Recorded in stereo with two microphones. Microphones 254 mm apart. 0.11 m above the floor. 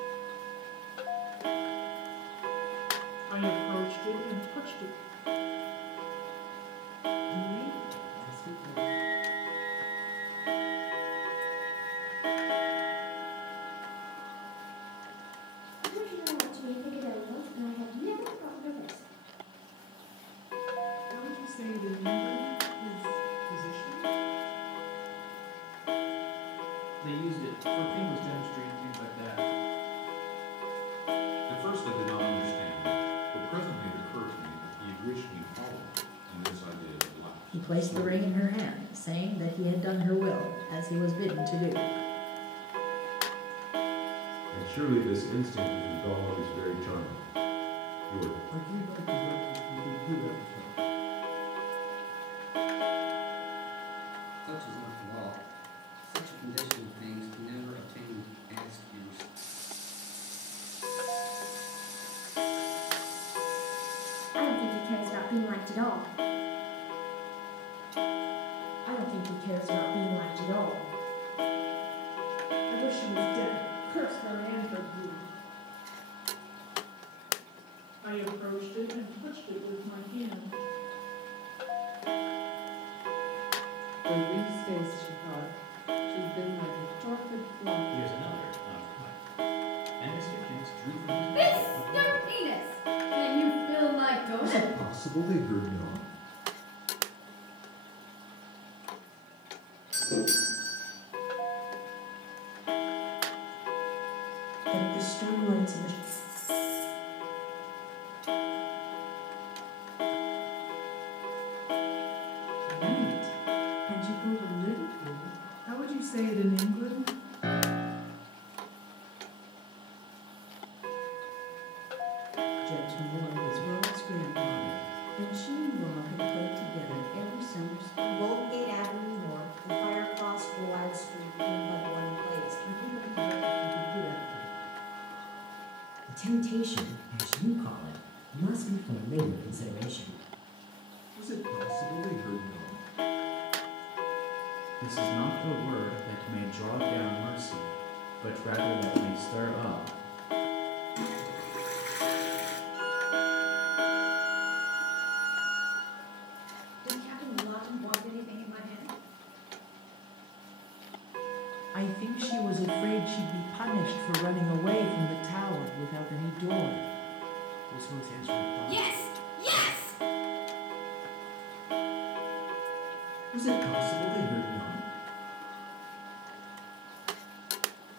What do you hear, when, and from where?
3.3 s a woman speaking: 20° left (ahead or behind), 1.1 m
7.3 s a woman speaking: 5° left (ahead or behind), 3 m
8.9 s a flute: 50° right (ahead or behind), 3.5 m
15.8 s a woman speaking: 30° right (ahead or behind), 4 m
21.1 s a woman speaking: 30° left (ahead or behind), 1.7 m
27.0 s a man speaking: 45° left (ahead or behind), 1.9 m
31.5 s a man speaking: 55° right (ahead or behind), 3 m
37.5 s a man speaking: 15° left (ahead or behind), 1.3 m
44.5 s a man speaking: 15° right (ahead or behind), 1.6 m
48.5 s a man speaking: 20° left (ahead or behind), 1.4 m
54.4 s a man speaking: 40° right (ahead or behind), 2 m
59.4 s frying: 25° right (ahead or behind), 2 m
64.4 s a woman speaking: 10° left (ahead or behind), 1.4 m
68.8 s a woman speaking: 25° left (ahead or behind), 2 m
72.7 s a woman speaking: 15° right (ahead or behind), 2.5 m
78.0 s a woman speaking: 40° right (ahead or behind), 4 m
84.1 s a woman speaking: centre (ahead or behind), 3.5 m
87.9 s a man speaking: 25° right (ahead or behind), 2 m
91.3 s a shout: 55° left (ahead or behind), 3 m
94.4 s a man speaking: 15° left (ahead or behind), 3 m
99.9 s a doorbell: 30° right (ahead or behind), 2.0 m
104.7 s a woman speaking: 15° left (ahead or behind), 3.5 m
106.0 s keys jangling: 5° left (ahead or behind), 3.5 m
112.7 s a woman speaking: centre (ahead or behind), 4 m
115.7 s a woman speaking: 10° left (ahead or behind), 1.7 m
117.4 s a piano: 15° left (ahead or behind), 1.2 m
122.6 s a woman speaking: centre (ahead or behind), 1.6 m
128.0 s a woman speaking: 25° left (ahead or behind), 3.5 m
132.7 s a man speaking: 15° left (ahead or behind), 1.1 m
136.1 s a woman speaking: 25° right (ahead or behind), 2.5 m
141.2 s a man speaking: 10° left (ahead or behind), 1.3 m
144.8 s a man speaking: 20° left (ahead or behind), 1.2 m
148.8 s a splash: 80° left, 0.8 m
151.0 s a toilet flushing: 45° left (ahead or behind), 0.7 m
152.7 s a violin: 65° right (ahead or behind), 0.8 m
156.8 s a woman speaking: 35° right (ahead or behind), 3.5 m
161.7 s a man speaking: 5° left (ahead or behind), 1.2 m
168.7 s a shout: 20° left (ahead or behind), 1.1 m
173.3 s a man speaking: 20° right (ahead or behind), 1.6 m